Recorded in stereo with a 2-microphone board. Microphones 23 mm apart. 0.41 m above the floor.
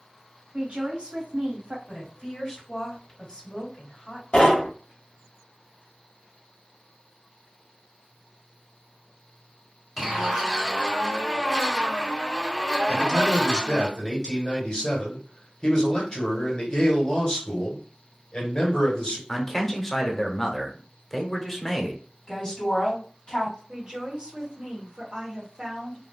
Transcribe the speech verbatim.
Rejoice with me. But a fierce waft of smoke and hot air. At the time of his death in eighteen ninety-seven, he was a lecturer in the Yale Law School and member of the... On Kensing's side of their mother, they were dismayed. Guys, Dora, Cal, rejoice with me, for I have found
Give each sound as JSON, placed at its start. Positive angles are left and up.
{"t": 0.5, "sound": "a woman speaking", "side_deg": -55, "distance_m": 1.8}
{"t": 1.9, "sound": "a woman speaking", "side_deg": 30, "distance_m": 2.0}
{"t": 4.3, "sound": "knocking", "side_deg": 35, "distance_m": 1.5}
{"t": 10.0, "sound": "a zipper", "side_deg": -20, "distance_m": 2.0}
{"t": 12.9, "sound": "a man speaking", "side_deg": 45, "distance_m": 1.8}
{"t": 19.3, "sound": "a man speaking", "side_deg": 15, "distance_m": 0.8}
{"t": 22.3, "sound": "a woman speaking", "side_deg": 35, "distance_m": 2.0}
{"t": 23.7, "sound": "a woman speaking", "side_deg": -35, "distance_m": 1.7}